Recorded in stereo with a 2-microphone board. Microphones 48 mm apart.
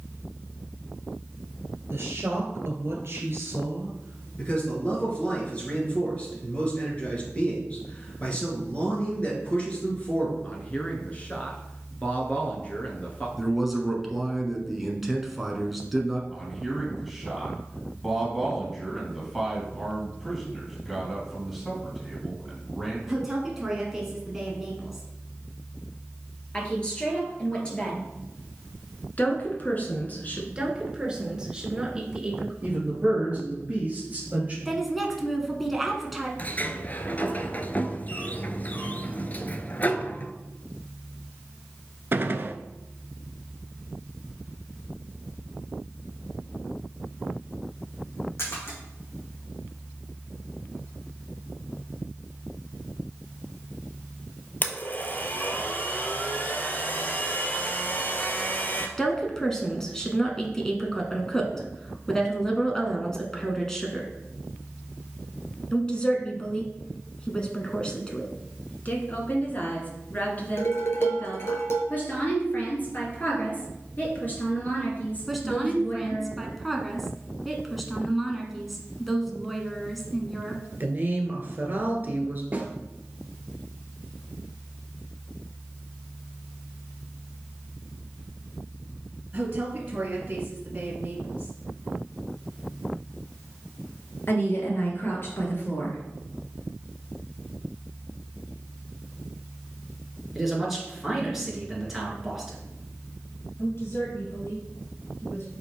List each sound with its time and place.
1.9 s a woman speaking: 55° right (ahead or behind), 1.9 m
4.4 s a man speaking: 25° left (ahead or behind), 2.5 m
10.4 s a man speaking: 30° left (ahead or behind), 1.5 m
13.4 s a man speaking: centre (ahead or behind), 1.2 m
16.3 s a man speaking: 5° left (ahead or behind), 3.5 m
23.1 s a woman speaking: 5° right (ahead or behind), 1.2 m
26.5 s a woman speaking: 20° left (ahead or behind), 2 m
29.2 s a woman speaking: 35° left (ahead or behind), 1.7 m
30.6 s a woman speaking: 15° right (ahead or behind), 2 m
32.6 s a man speaking: 30° right (ahead or behind), 2.5 m
34.6 s a woman speaking: centre (ahead or behind), 1.2 m
36.4 s a sliding door: 35° left (ahead or behind), 0.5 m
42.1 s a gunshot: 50° right (ahead or behind), 0.5 m
48.4 s a splash: 60° left (ahead or behind), 3.5 m
54.6 s a blender: 40° left (ahead or behind), 0.9 m
59.0 s a woman speaking: 10° left (ahead or behind), 1.0 m
65.7 s a woman speaking: 20° left (ahead or behind), 1.0 m
68.8 s a woman speaking: 35° left (ahead or behind), 1.8 m
70.6 s dishes clattering: 55° left (ahead or behind), 1.6 m
71.9 s a woman speaking: 40° left (ahead or behind), 2.5 m
75.3 s a woman speaking: centre (ahead or behind), 1.1 m
80.8 s a woman speaking: 40° right (ahead or behind), 1.6 m
82.5 s a snare drum: 30° right (ahead or behind), 1.4 m
89.3 s a woman speaking: 30° right (ahead or behind), 1.7 m
94.3 s a woman speaking: 50° left (ahead or behind), 2.5 m
100.3 s a man speaking: 5° right (ahead or behind), 2.5 m
103.6 s a woman speaking: 55° left (ahead or behind), 3 m